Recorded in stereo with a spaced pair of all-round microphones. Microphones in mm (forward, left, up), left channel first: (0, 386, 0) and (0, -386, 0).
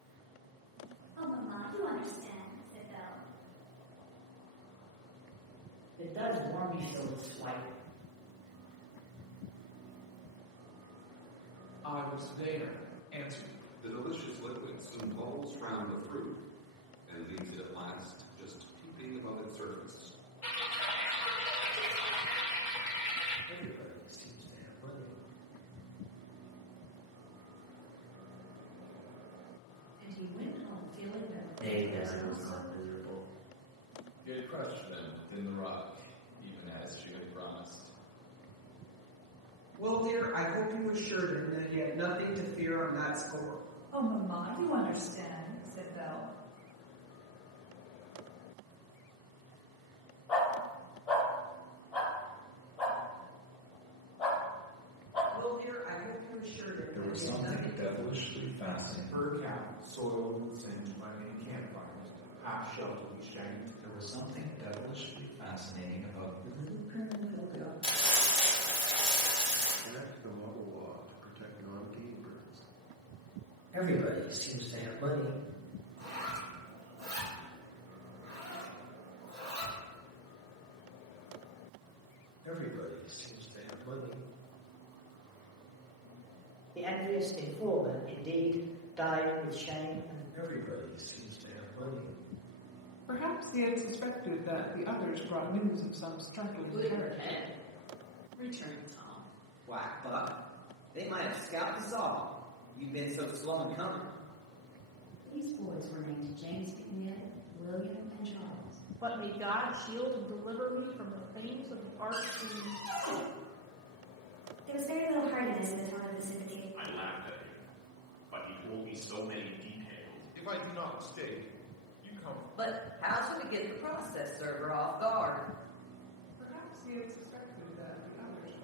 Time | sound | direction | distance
1.2 | a woman speaking | 45° right (ahead or behind) | 1.2 m
6.0 | a man speaking | 60° right (ahead or behind) | 1.5 m
11.8 | a woman speaking | 40° left (ahead or behind) | 1.1 m
13.8 | a man speaking | 65° right (ahead or behind) | 1.7 m
20.4 | typing on a keyboard | 40° left (ahead or behind) | 0.9 m
23.5 | a man speaking | 25° left (ahead or behind) | 1.0 m
30.0 | a woman speaking | 65° right (ahead or behind) | 1.8 m
31.6 | a man speaking | 10° left (ahead or behind) | 1.4 m
34.2 | a man speaking | 45° left (ahead or behind) | 1.0 m
39.8 | a woman speaking | 60° right (ahead or behind) | 1.4 m
43.9 | a woman speaking | 35° right (ahead or behind) | 1.8 m
50.3 | a dog barking | 45° left (ahead or behind) | 1.1 m
55.3 | a woman speaking | 70° right (ahead or behind) | 1.5 m
56.9 | a man speaking | 45° left (ahead or behind) | 0.9 m
59.1 | a man speaking | 40° right (ahead or behind) | 1.0 m
63.8 | a man speaking | centre (ahead or behind) | 1.9 m
66.4 | a woman speaking | 10° right (ahead or behind) | 1.8 m
67.8 | frying | 35° left (ahead or behind) | 1.1 m
69.8 | a man speaking | 20° right (ahead or behind) | 0.5 m
73.7 | a man speaking | 35° right (ahead or behind) | 1.3 m
76.0 | a zipper | 40° right (ahead or behind) | 1.2 m
82.4 | a man speaking | 20° left (ahead or behind) | 1.1 m
86.8 | a man speaking | centre (ahead or behind) | 1.7 m
90.3 | a man speaking | 35° right (ahead or behind) | 1.3 m
93.1 | a woman speaking | 25° left (ahead or behind) | 0.6 m
96.7 | a woman speaking | 40° left (ahead or behind) | 1.1 m
99.7 | a man speaking | 10° right (ahead or behind) | 1.4 m
105.2 | a woman speaking | 75° left (ahead or behind) | 1.4 m
109.0 | a woman speaking | 5° right (ahead or behind) | 0.6 m
112.1 | a cupboard door | 30° left (ahead or behind) | 1.0 m
114.7 | a woman speaking | 25° right (ahead or behind) | 1.3 m
116.7 | a man speaking | 25° right (ahead or behind) | 1.8 m
120.3 | a man speaking | 50° left (ahead or behind) | 0.7 m
122.6 | a woman speaking | 45° left (ahead or behind) | 0.8 m
126.4 | a woman speaking | 40° right (ahead or behind) | 0.9 m